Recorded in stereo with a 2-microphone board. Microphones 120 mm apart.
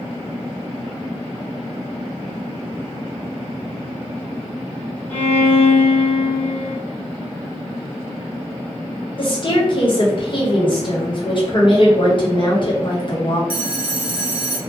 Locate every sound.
5.1 s a violin: 15° left (ahead or behind), 1.4 m
9.2 s a woman speaking: 45° left (ahead or behind), 1.3 m
13.5 s a bell: 10° right (ahead or behind), 0.5 m